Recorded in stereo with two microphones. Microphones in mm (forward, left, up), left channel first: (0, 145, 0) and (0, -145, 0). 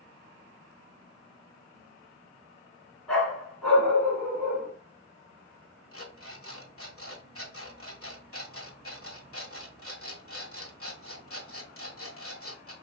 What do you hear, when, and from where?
3.1 s a dog barking: 5° left (ahead or behind), 1.7 m
5.9 s an alarm clock: 55° left (ahead or behind), 1.3 m